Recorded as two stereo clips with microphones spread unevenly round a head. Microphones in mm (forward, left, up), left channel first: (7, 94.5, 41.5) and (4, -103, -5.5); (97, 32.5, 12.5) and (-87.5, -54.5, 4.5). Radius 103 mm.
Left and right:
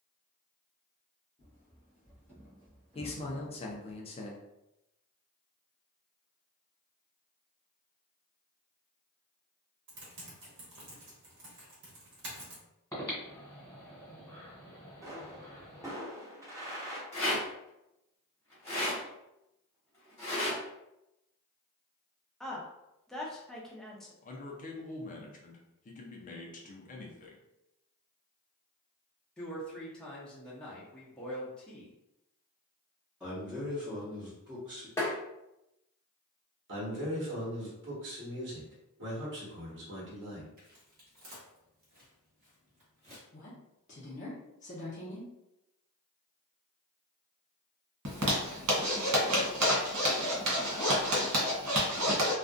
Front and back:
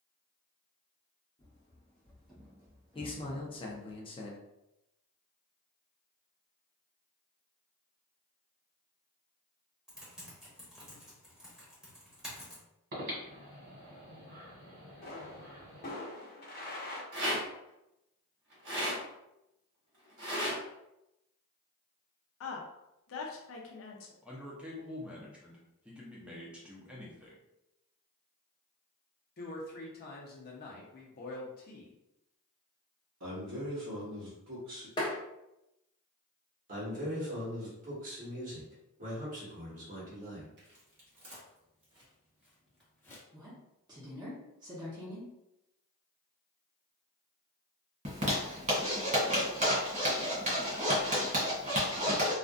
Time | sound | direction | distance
1.4 | running footsteps | 75° left | 1.2 m
3.0 | a man speaking | 40° left | 0.5 m
9.9 | typing on a keyboard | 70° right | 1.0 m
12.9 | breathing | 175° left | 1.5 m
15.0 | a pop | 20° right | 0.9 m
17.1 | a rattle | 170° left | 1.2 m
22.4 | a woman speaking | straight ahead | 0.6 m
24.2 | a man speaking | 130° left | 0.6 m
29.4 | a man speaking | 5° right | 0.7 m
33.2 | a man speaking | 170° right | 0.9 m
35.0 | tapping | 65° left | 0.6 m
36.7 | a man speaking | 105° right | 1.2 m
40.6 | footsteps | 140° right | 1.5 m
43.3 | a woman speaking | 145° left | 0.7 m
48.0 | a zipper | 105° right | 1.7 m